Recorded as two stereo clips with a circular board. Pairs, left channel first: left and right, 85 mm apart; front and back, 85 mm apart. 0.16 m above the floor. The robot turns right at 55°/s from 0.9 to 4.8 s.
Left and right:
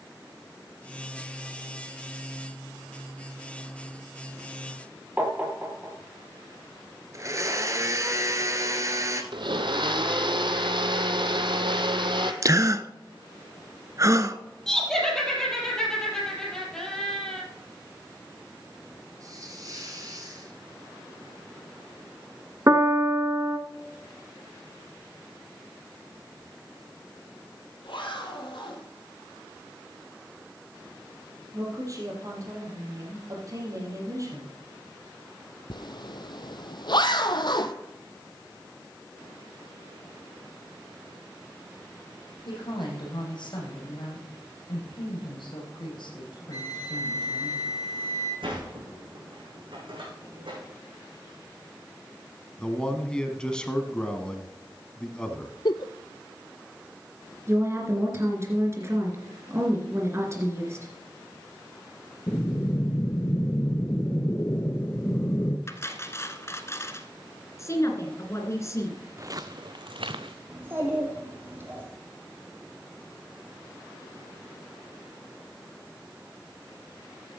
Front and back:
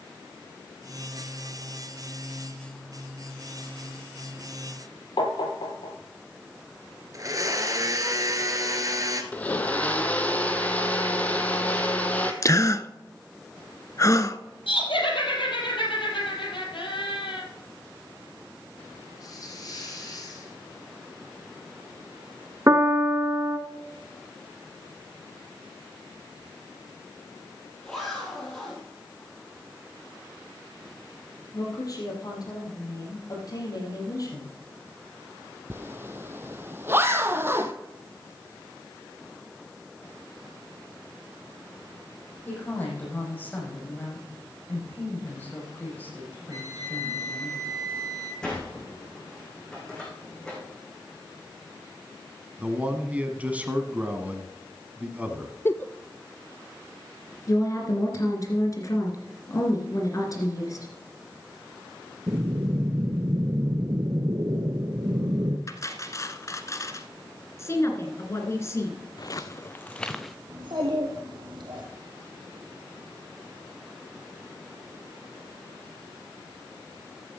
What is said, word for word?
What could she, upon telling her name, obtain in an illusion? He climbed upon the summit of the mountain and pinned himself fiercely to the ground. The one he had just heard growling, the other. You will have the more time to learn to draw it, only when it ought to be used. Say nothing of what we've seen. I do.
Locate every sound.
5.2 s tapping: 20° right, 2.0 m
7.1 s a blender: 140° right, 1.3 m
9.3 s a blender: 75° right, 1.1 m
12.4 s a gasp: 45° right, 0.6 m
14.7 s laughter: 5° left, 4 m
19.2 s a hiss: 45° right, 4.5 m
22.7 s a piano: 135° right, 0.8 m
26.4 s a zipper: 80° left, 4 m
31.5 s a woman speaking: 45° right, 4.5 m
35.7 s a zipper: 115° left, 1.0 m
42.5 s a woman speaking: 65° left, 6.5 m
46.5 s a flute: 135° left, 2.5 m
48.4 s a sliding door: 80° right, 5 m
52.6 s a man speaking: 145° left, 1.4 m
55.6 s a giggle: 65° left, 0.7 m
57.5 s a woman speaking: 40° right, 2.5 m
62.3 s breathing: 150° left, 0.9 m
65.7 s cutlery clinking: 40° left, 1.1 m
67.6 s a woman speaking: 45° left, 2.5 m
69.2 s footsteps: 40° right, 0.9 m; by 70.4 s 95° right, 0.9 m
70.5 s a child speaking: 155° right, 4.5 m